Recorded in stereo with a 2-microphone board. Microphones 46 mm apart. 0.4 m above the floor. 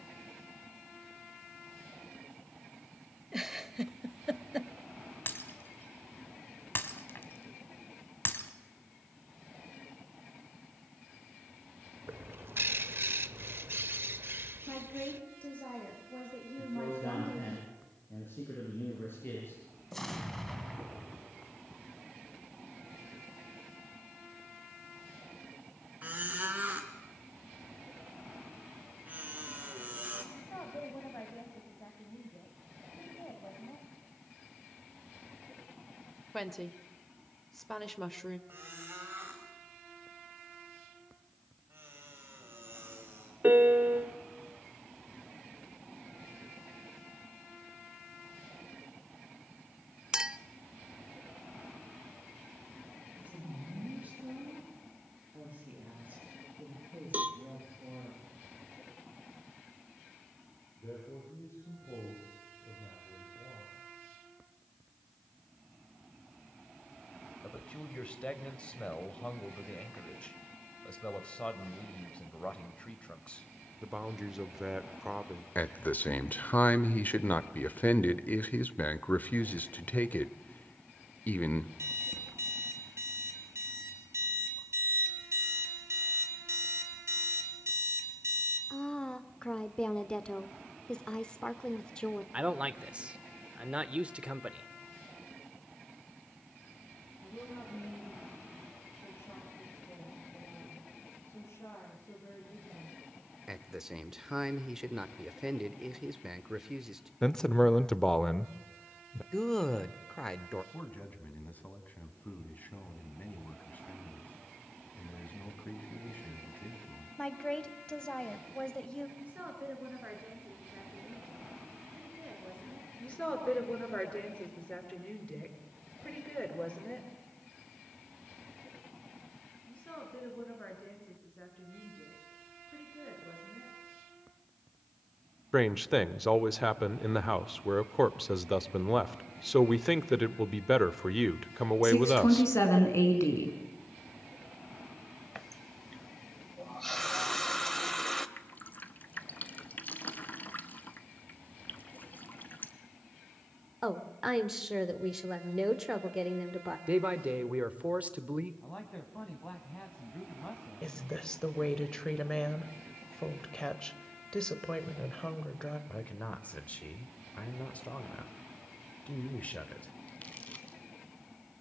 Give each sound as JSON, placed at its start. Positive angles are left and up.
{"t": 3.3, "sound": "a giggle", "side_deg": -10, "distance_m": 0.6}
{"t": 5.3, "sound": "breaking glass", "side_deg": 45, "distance_m": 1.8}
{"t": 12.1, "sound": "a bird", "side_deg": -55, "distance_m": 0.7}
{"t": 14.7, "sound": "a woman speaking", "side_deg": 30, "distance_m": 7.5}
{"t": 16.6, "sound": "a man speaking", "side_deg": 50, "distance_m": 7.0}
{"t": 19.9, "sound": "an explosion", "side_deg": 5, "distance_m": 2.5}
{"t": 26.0, "sound": "a squeak", "side_deg": -35, "distance_m": 3.0}
{"t": 30.3, "sound": "a woman speaking", "side_deg": 65, "distance_m": 3.0}
{"t": 36.3, "sound": "a woman speaking", "side_deg": 5, "distance_m": 1.3}
{"t": 38.5, "sound": "a squeak", "side_deg": -50, "distance_m": 7.0}
{"t": 43.4, "sound": "a piano", "side_deg": -40, "distance_m": 1.4}
{"t": 50.1, "sound": "a clink", "side_deg": -15, "distance_m": 0.7}
{"t": 53.1, "sound": "a woman speaking", "side_deg": -35, "distance_m": 9.5}
{"t": 57.1, "sound": "a cowbell", "side_deg": -35, "distance_m": 0.9}
{"t": 60.8, "sound": "a man speaking", "side_deg": 70, "distance_m": 8.0}
{"t": 67.4, "sound": "a man speaking", "side_deg": 25, "distance_m": 2.0}
{"t": 73.8, "sound": "a man speaking", "side_deg": -10, "distance_m": 1.0}
{"t": 75.5, "sound": "a man speaking", "side_deg": 35, "distance_m": 0.9}
{"t": 81.8, "sound": "an alarm clock", "side_deg": -70, "distance_m": 3.5}
{"t": 88.7, "sound": "a woman speaking", "side_deg": 20, "distance_m": 1.0}
{"t": 92.3, "sound": "a man speaking", "side_deg": -25, "distance_m": 0.9}
{"t": 97.2, "sound": "a woman speaking", "side_deg": 60, "distance_m": 9.5}
{"t": 103.5, "sound": "a man speaking", "side_deg": -10, "distance_m": 0.9}
{"t": 107.2, "sound": "a man speaking", "side_deg": 10, "distance_m": 0.8}
{"t": 109.3, "sound": "a man speaking", "side_deg": 10, "distance_m": 1.0}
{"t": 110.7, "sound": "a man speaking", "side_deg": 35, "distance_m": 3.0}
{"t": 117.2, "sound": "a woman speaking", "side_deg": 20, "distance_m": 2.0}
{"t": 119.2, "sound": "a woman speaking", "side_deg": -30, "distance_m": 6.0}
{"t": 123.0, "sound": "a woman speaking", "side_deg": 25, "distance_m": 6.0}
{"t": 129.7, "sound": "a woman speaking", "side_deg": 30, "distance_m": 7.0}
{"t": 135.5, "sound": "a man speaking", "side_deg": 0, "distance_m": 0.8}
{"t": 141.8, "sound": "a woman speaking", "side_deg": 75, "distance_m": 5.0}
{"t": 145.3, "sound": "a running tap", "side_deg": 10, "distance_m": 1.3}
{"t": 148.4, "sound": "dripping", "side_deg": 40, "distance_m": 1.2}
{"t": 153.8, "sound": "a woman speaking", "side_deg": -10, "distance_m": 1.5}
{"t": 156.9, "sound": "a man speaking", "side_deg": -30, "distance_m": 1.5}
{"t": 158.6, "sound": "a man speaking", "side_deg": 20, "distance_m": 2.5}
{"t": 160.8, "sound": "a woman speaking", "side_deg": 15, "distance_m": 1.9}
{"t": 165.9, "sound": "a man speaking", "side_deg": 30, "distance_m": 1.7}
{"t": 170.1, "sound": "crumpling", "side_deg": 30, "distance_m": 2.5}